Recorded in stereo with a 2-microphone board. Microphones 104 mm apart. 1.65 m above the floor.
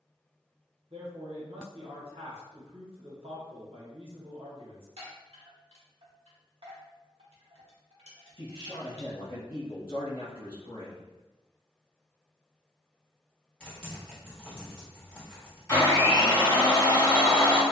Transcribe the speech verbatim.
Therefore, it must be our task to prove to the thoughtful by reasonable arguments. He shot ahead like an eagle darting after his prey.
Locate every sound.
0.9 s a man speaking: 65° right (ahead or behind), 1.1 m
5.0 s a chime: 80° right, 0.9 m
8.4 s a man speaking: 50° left (ahead or behind), 0.9 m
13.6 s typing on a keyboard: 10° left (ahead or behind), 1.2 m
15.7 s a blender: 25° left (ahead or behind), 1.8 m